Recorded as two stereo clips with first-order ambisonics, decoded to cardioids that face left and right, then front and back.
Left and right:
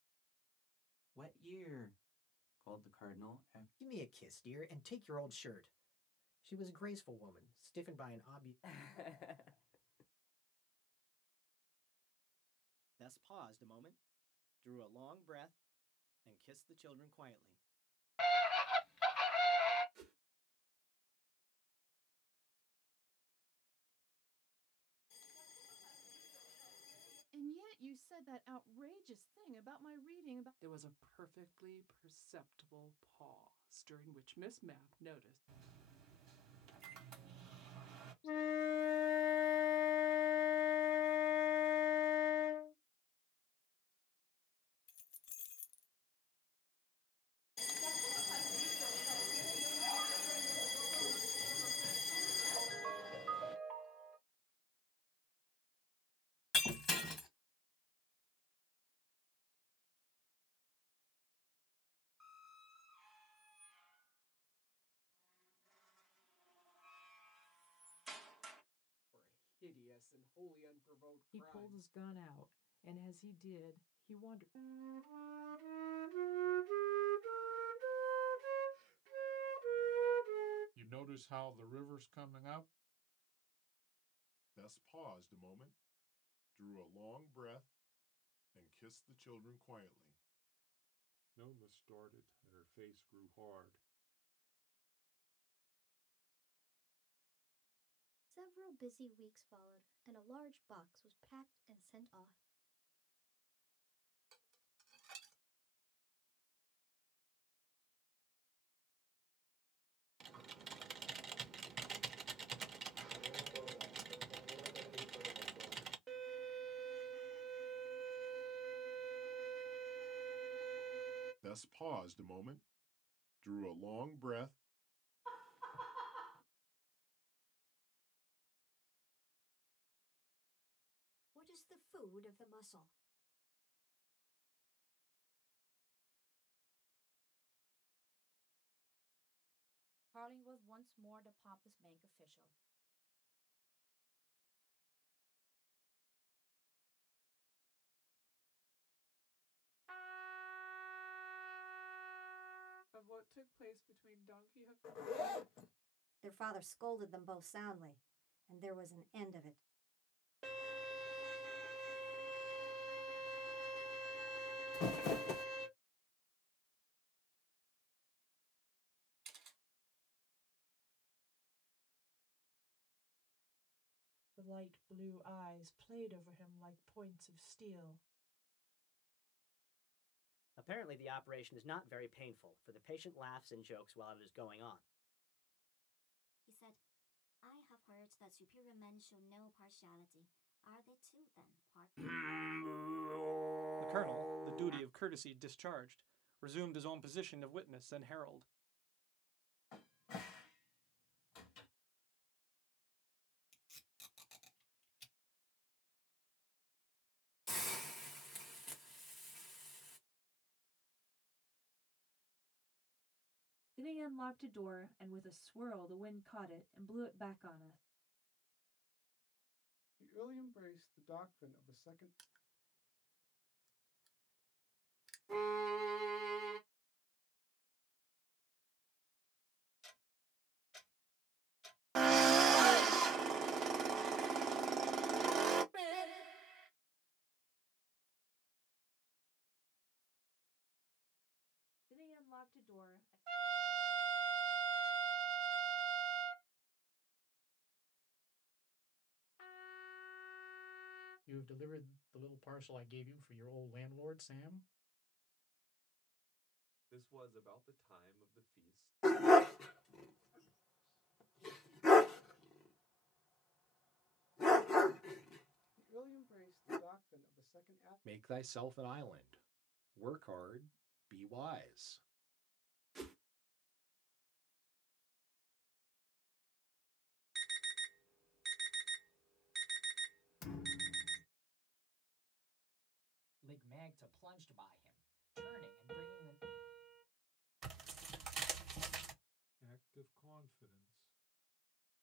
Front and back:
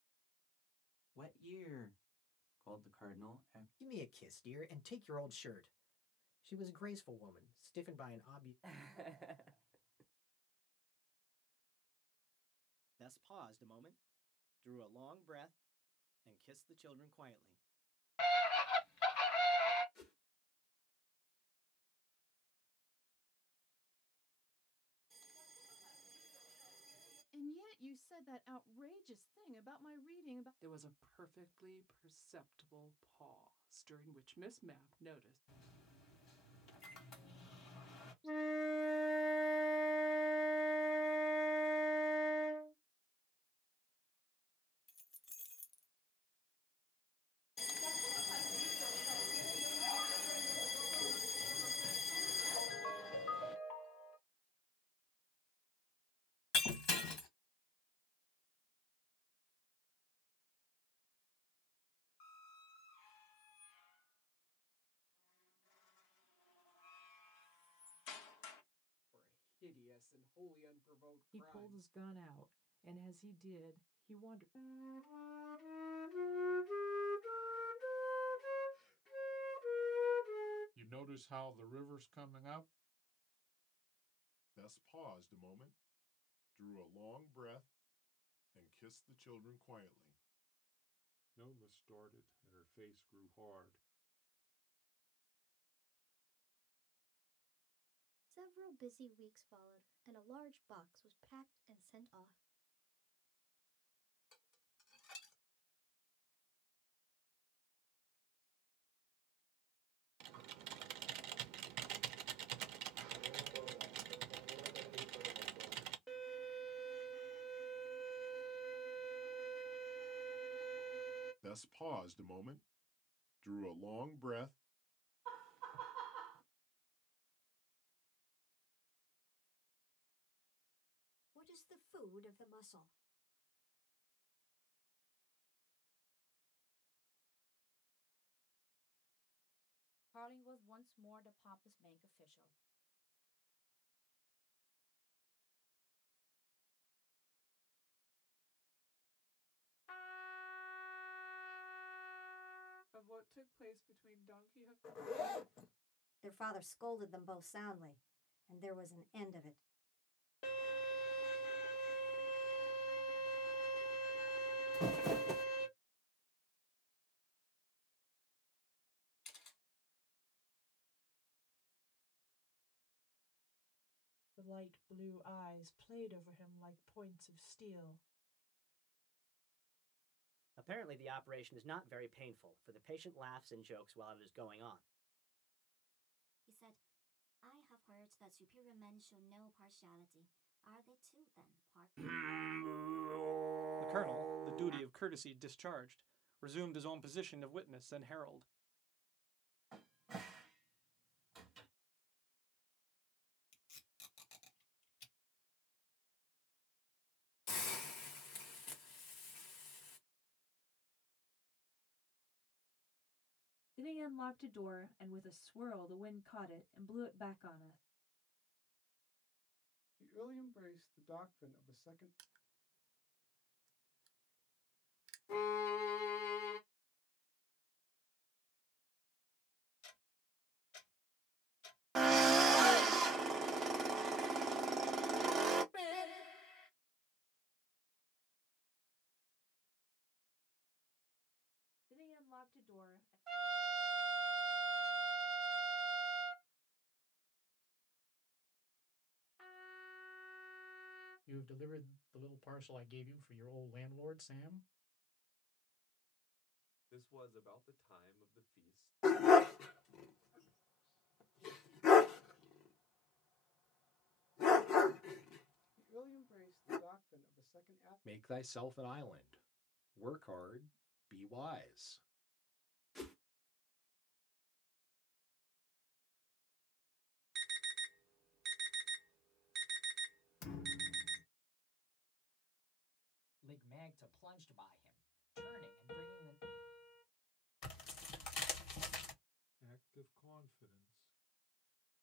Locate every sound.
1.1 s a man speaking: 5° left, 1.3 m; by 3.7 s 105° left, 1.1 m
3.8 s a man speaking: 35° left, 0.9 m
8.6 s laughter: 105° left, 0.6 m
13.0 s a man speaking: 125° right, 0.5 m
18.2 s a scream: 30° left, 1.8 m
19.9 s a whoosh: 45° right, 1.2 m
25.1 s a bell: 100° left, 0.8 m
27.3 s a woman speaking: 70° right, 0.6 m
30.6 s a woman speaking: 110° right, 0.7 m
35.5 s a microwave: 50° right, 1.3 m
38.2 s a flute: 75° left, 0.9 m
44.9 s keys jangling: 70° left, 0.6 m
47.6 s a bell: 40° left, 0.5 m
52.6 s a ringtone: 25° right, 1.4 m
56.5 s breaking glass: 30° left, 1.9 m
62.2 s a squeak: 5° right, 1.0 m
69.1 s a woman speaking: 45° left, 1.3 m
71.3 s a woman speaking: 105° left, 0.7 m
74.5 s a flute: 70° right, 0.7 m
80.8 s a man speaking: 115° right, 1.0 m
84.6 s a man speaking: 30° left, 0.8 m
91.4 s a man speaking: 90° right, 0.7 m
98.3 s a woman speaking: 150° right, 0.7 m
104.3 s dishes clattering: 50° right, 1.5 m
110.2 s typing on a keyboard: 155° right, 0.6 m
116.1 s a violin: 80° right, 0.6 m
121.4 s a man speaking: 85° right, 0.6 m
125.2 s laughter: 175° right, 0.8 m
131.3 s a woman speaking: 10° left, 1.3 m
140.1 s a woman speaking: 20° right, 0.8 m
149.9 s a trumpet: 20° right, 0.8 m
152.9 s a woman speaking: 70° left, 1.2 m
154.8 s a zipper: 50° left, 0.7 m
156.2 s a woman speaking: 60° right, 0.9 m
160.4 s a violin: 20° right, 1.2 m
164.7 s crumpling: 90° left, 0.8 m
169.2 s a camera shutter: 45° right, 1.7 m
174.4 s a woman speaking: 15° right, 1.2 m
180.6 s a man speaking: 125° left, 0.6 m
186.5 s a woman speaking: 110° left, 1.2 m
192.0 s singing: straight behind, 0.6 m
193.8 s a man speaking: 125° right, 0.5 m
199.7 s a cupboard door: 110° left, 1.0 m
203.5 s tape being pulled: 15° left, 1.5 m
207.5 s a hiss: 10° left, 1.3 m
213.8 s a woman speaking: straight ahead, 1.5 m
220.0 s a man speaking: 70° left, 1.2 m
222.2 s crushing: 165° right, 0.5 m
225.3 s a violin: 15° right, 1.2 m
229.8 s ticking: 10° left, 1.4 m
231.9 s a drill: 120° right, 0.7 m
235.7 s singing: 45° right, 1.4 m
241.9 s a woman speaking: 50° left, 1.1 m
243.3 s a trumpet: 120° right, 0.8 m
249.4 s a trumpet: 85° left, 1.2 m
251.3 s a man speaking: 50° left, 1.1 m
256.9 s a man speaking: 25° right, 1.3 m
259.0 s a dog barking: 35° left, 0.9 m
265.8 s a man speaking: 40° left, 1.3 m
268.1 s a man speaking: 75° right, 0.8 m
272.9 s a whoosh: 60° right, 0.8 m
277.4 s an alarm: 165° right, 1.4 m
280.4 s a thud: 35° left, 1.1 m
283.4 s a man speaking: 30° right, 1.4 m
285.4 s a piano: 5° right, 1.3 m
287.6 s tearing paper: 25° right, 1.4 m
289.6 s a man speaking: 10° left, 1.2 m